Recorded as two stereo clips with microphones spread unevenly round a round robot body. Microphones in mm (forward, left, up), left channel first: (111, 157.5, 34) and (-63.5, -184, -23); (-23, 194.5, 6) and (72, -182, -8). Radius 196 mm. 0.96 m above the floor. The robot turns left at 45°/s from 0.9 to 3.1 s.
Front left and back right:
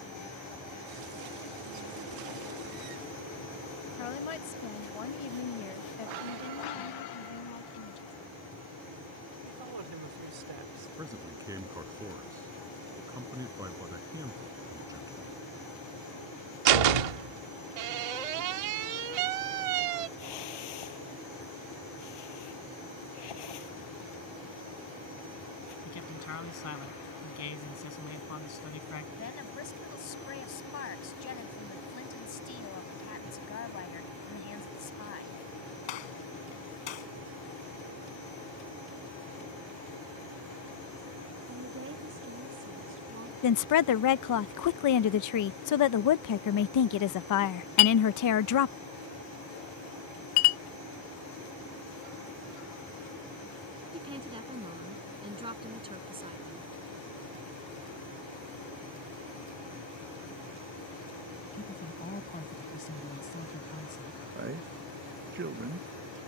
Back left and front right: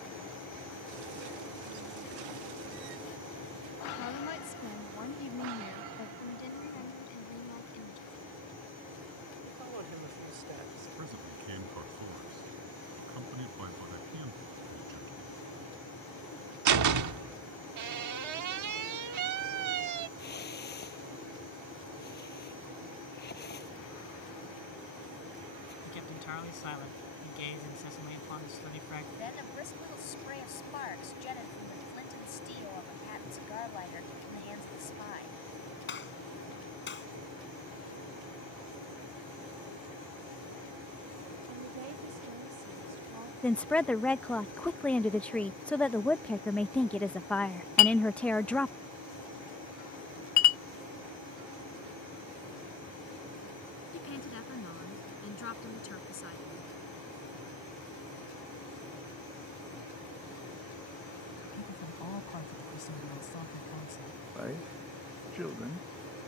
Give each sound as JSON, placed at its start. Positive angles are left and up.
{"t": 4.0, "sound": "a woman speaking", "azimuth_deg": 65}
{"t": 6.2, "sound": "a woman speaking", "azimuth_deg": 95}
{"t": 9.4, "sound": "a woman speaking", "azimuth_deg": -90}
{"t": 11.0, "sound": "a man speaking", "azimuth_deg": -35}
{"t": 16.6, "sound": "a door slam", "azimuth_deg": -125}
{"t": 20.2, "sound": "a whoosh", "azimuth_deg": 40}
{"t": 25.9, "sound": "a man speaking", "azimuth_deg": 115}
{"t": 29.2, "sound": "a woman speaking", "azimuth_deg": 120}
{"t": 35.9, "sound": "a gunshot", "azimuth_deg": 40}
{"t": 41.5, "sound": "a woman speaking", "azimuth_deg": -65}
{"t": 43.4, "sound": "a woman speaking", "azimuth_deg": 15}
{"t": 47.8, "sound": "a clink", "azimuth_deg": 100}
{"t": 53.9, "sound": "a woman speaking", "azimuth_deg": 165}
{"t": 61.5, "sound": "a woman speaking", "azimuth_deg": 135}
{"t": 64.3, "sound": "a man speaking", "azimuth_deg": -165}